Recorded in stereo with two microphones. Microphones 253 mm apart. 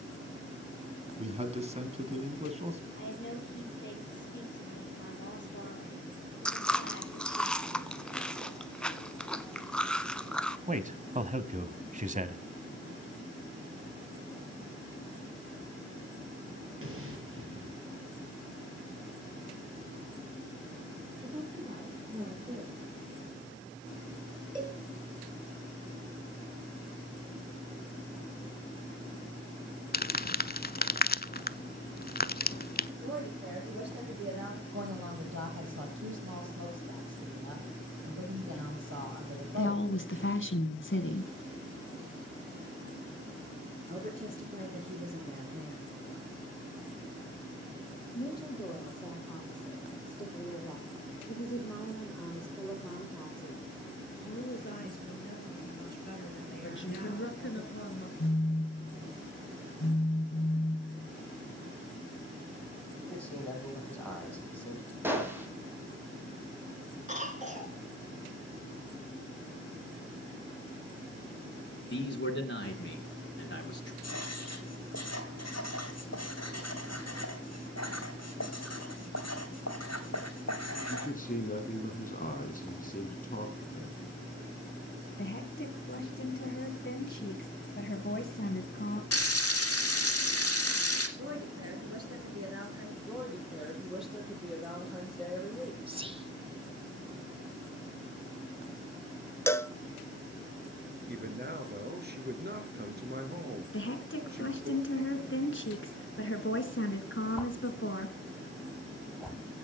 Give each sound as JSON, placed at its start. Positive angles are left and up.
{"t": 1.2, "sound": "a man speaking", "side_deg": -25, "distance_m": 1.8}
{"t": 2.9, "sound": "a woman speaking", "side_deg": 45, "distance_m": 5.0}
{"t": 6.5, "sound": "chewing", "side_deg": 5, "distance_m": 0.8}
{"t": 10.7, "sound": "a man speaking", "side_deg": -30, "distance_m": 1.1}
{"t": 16.8, "sound": "an explosion", "side_deg": -55, "distance_m": 3.0}
{"t": 21.2, "sound": "a woman speaking", "side_deg": -15, "distance_m": 6.5}
{"t": 24.6, "sound": "a cowbell", "side_deg": -15, "distance_m": 5.0}
{"t": 29.9, "sound": "crumpling", "side_deg": 40, "distance_m": 0.5}
{"t": 33.0, "sound": "a woman speaking", "side_deg": -50, "distance_m": 5.5}
{"t": 34.7, "sound": "a woman speaking", "side_deg": -55, "distance_m": 8.0}
{"t": 39.6, "sound": "a woman speaking", "side_deg": 50, "distance_m": 1.5}
{"t": 43.9, "sound": "a woman speaking", "side_deg": -35, "distance_m": 2.5}
{"t": 48.1, "sound": "a woman speaking", "side_deg": 10, "distance_m": 8.0}
{"t": 54.2, "sound": "a woman speaking", "side_deg": 35, "distance_m": 4.5}
{"t": 56.6, "sound": "a woman speaking", "side_deg": 50, "distance_m": 3.0}
{"t": 58.2, "sound": "a phone buzzing", "side_deg": 65, "distance_m": 1.5}
{"t": 63.0, "sound": "a man speaking", "side_deg": 5, "distance_m": 8.5}
{"t": 65.0, "sound": "a gunshot", "side_deg": -10, "distance_m": 3.0}
{"t": 67.1, "sound": "a cough", "side_deg": -30, "distance_m": 2.5}
{"t": 71.9, "sound": "a man speaking", "side_deg": 45, "distance_m": 2.5}
{"t": 74.0, "sound": "writing", "side_deg": 80, "distance_m": 2.0}
{"t": 80.9, "sound": "a man speaking", "side_deg": 35, "distance_m": 1.8}
{"t": 85.2, "sound": "a woman speaking", "side_deg": 40, "distance_m": 1.4}
{"t": 89.1, "sound": "frying", "side_deg": 65, "distance_m": 2.5}
{"t": 91.2, "sound": "a woman speaking", "side_deg": -65, "distance_m": 3.0}
{"t": 93.1, "sound": "a woman speaking", "side_deg": 0, "distance_m": 5.0}
{"t": 95.9, "sound": "whispering", "side_deg": -20, "distance_m": 1.6}
{"t": 99.5, "sound": "a cowbell", "side_deg": 10, "distance_m": 0.7}
{"t": 101.1, "sound": "a man speaking", "side_deg": -40, "distance_m": 2.5}
{"t": 103.7, "sound": "a woman speaking", "side_deg": 50, "distance_m": 2.5}
{"t": 107.4, "sound": "a whoosh", "side_deg": -5, "distance_m": 3.5}